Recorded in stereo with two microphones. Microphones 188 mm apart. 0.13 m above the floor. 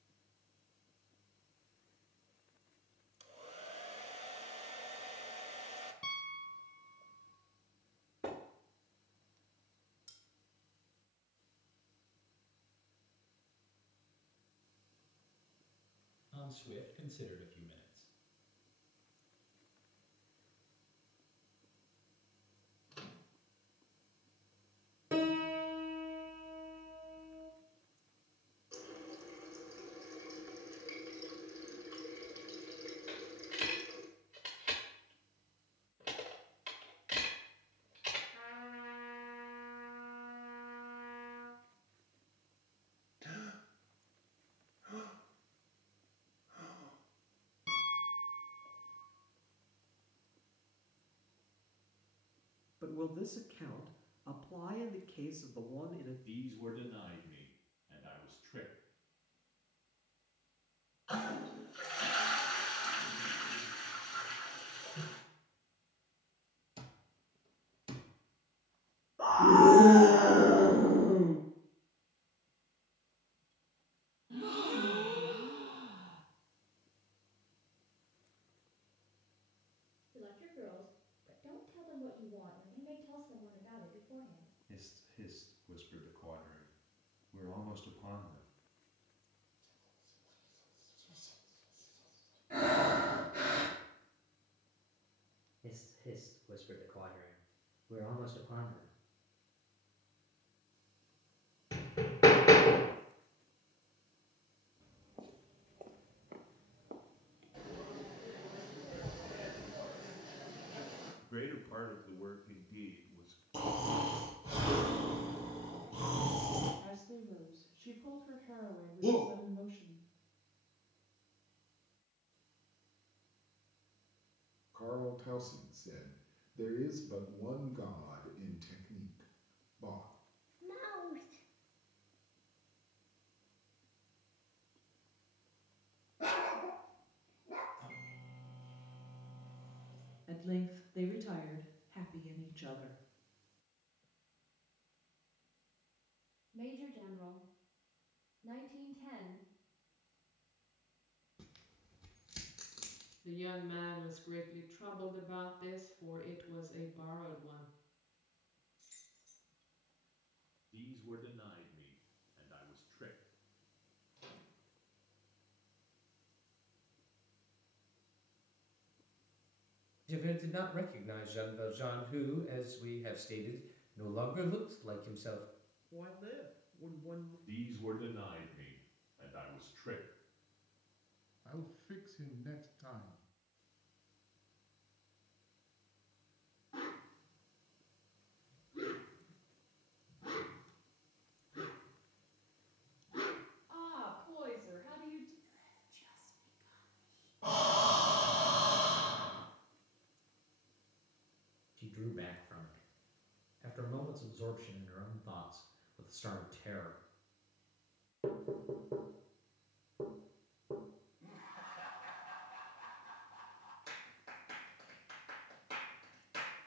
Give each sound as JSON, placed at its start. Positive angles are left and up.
{"t": 3.2, "sound": "a hair dryer", "side_deg": -35, "distance_m": 0.6}
{"t": 6.0, "sound": "a piano", "side_deg": 5, "distance_m": 0.7}
{"t": 8.2, "sound": "a splash", "side_deg": -65, "distance_m": 4.0}
{"t": 10.1, "sound": "cutlery clinking", "side_deg": -15, "distance_m": 1.2}
{"t": 16.3, "sound": "a man speaking", "side_deg": 30, "distance_m": 1.5}
{"t": 22.9, "sound": "a microwave", "side_deg": 5, "distance_m": 0.9}
{"t": 25.1, "sound": "a piano", "side_deg": -15, "distance_m": 0.8}
{"t": 28.7, "sound": "a running tap", "side_deg": -15, "distance_m": 1.1}
{"t": 33.1, "sound": "a dropped coin", "side_deg": -45, "distance_m": 2.5}
{"t": 38.3, "sound": "a trumpet", "side_deg": -15, "distance_m": 1.8}
{"t": 43.2, "sound": "a gasp", "side_deg": -80, "distance_m": 1.2}
{"t": 47.7, "sound": "a piano", "side_deg": -35, "distance_m": 2.5}
{"t": 52.8, "sound": "a man speaking", "side_deg": -15, "distance_m": 1.3}
{"t": 56.2, "sound": "a man speaking", "side_deg": -35, "distance_m": 3.5}
{"t": 61.1, "sound": "a toilet flushing", "side_deg": 5, "distance_m": 1.3}
{"t": 66.8, "sound": "an alarm clock", "side_deg": -30, "distance_m": 0.8}
{"t": 69.2, "sound": "a scream", "side_deg": -10, "distance_m": 1.6}
{"t": 74.3, "sound": "a gasp", "side_deg": -75, "distance_m": 0.9}
{"t": 80.1, "sound": "a woman speaking", "side_deg": -35, "distance_m": 2.0}
{"t": 84.7, "sound": "a man speaking", "side_deg": -15, "distance_m": 2.0}
{"t": 89.6, "sound": "whispering", "side_deg": -50, "distance_m": 3.0}
{"t": 92.5, "sound": "breathing", "side_deg": -50, "distance_m": 2.5}
{"t": 95.6, "sound": "a man speaking", "side_deg": -60, "distance_m": 3.0}
{"t": 101.7, "sound": "hammering", "side_deg": 20, "distance_m": 0.5}
{"t": 104.8, "sound": "footsteps", "side_deg": -15, "distance_m": 1.1}
{"t": 107.5, "sound": "frying", "side_deg": -30, "distance_m": 2.0}
{"t": 111.2, "sound": "a man speaking", "side_deg": 20, "distance_m": 1.2}
{"t": 113.5, "sound": "snoring", "side_deg": -25, "distance_m": 3.0}
{"t": 116.8, "sound": "a woman speaking", "side_deg": -65, "distance_m": 4.0}
{"t": 119.0, "sound": "a shout", "side_deg": -5, "distance_m": 1.6}
{"t": 124.7, "sound": "a man speaking", "side_deg": -65, "distance_m": 3.0}
{"t": 130.6, "sound": "a child speaking", "side_deg": -50, "distance_m": 1.1}
{"t": 136.2, "sound": "a dog barking", "side_deg": 40, "distance_m": 0.8}
{"t": 137.8, "sound": "a microwave", "side_deg": -65, "distance_m": 2.5}
{"t": 140.3, "sound": "a woman speaking", "side_deg": -20, "distance_m": 2.0}
{"t": 146.5, "sound": "a woman speaking", "side_deg": -45, "distance_m": 3.5}
{"t": 151.4, "sound": "tearing paper", "side_deg": -5, "distance_m": 1.2}
{"t": 153.2, "sound": "a woman speaking", "side_deg": 35, "distance_m": 1.4}
{"t": 158.8, "sound": "keys jangling", "side_deg": -65, "distance_m": 3.0}
{"t": 160.7, "sound": "a man speaking", "side_deg": -25, "distance_m": 1.1}
{"t": 164.2, "sound": "a microwave", "side_deg": -65, "distance_m": 2.5}
{"t": 170.1, "sound": "a man speaking", "side_deg": -15, "distance_m": 1.5}
{"t": 175.9, "sound": "a woman speaking", "side_deg": -15, "distance_m": 2.0}
{"t": 177.5, "sound": "a man speaking", "side_deg": -70, "distance_m": 4.0}
{"t": 181.4, "sound": "a man speaking", "side_deg": 0, "distance_m": 1.2}
{"t": 186.7, "sound": "a whoosh", "side_deg": 25, "distance_m": 0.5}
{"t": 193.7, "sound": "a woman speaking", "side_deg": -50, "distance_m": 4.0}
{"t": 195.4, "sound": "whispering", "side_deg": -15, "distance_m": 1.6}
{"t": 197.4, "sound": "breathing", "side_deg": -60, "distance_m": 2.0}
{"t": 201.8, "sound": "a man speaking", "side_deg": -20, "distance_m": 1.6}
{"t": 208.2, "sound": "knocking", "side_deg": -40, "distance_m": 2.0}
{"t": 211.2, "sound": "laughter", "side_deg": -50, "distance_m": 1.8}
{"t": 213.9, "sound": "a clap", "side_deg": -60, "distance_m": 4.0}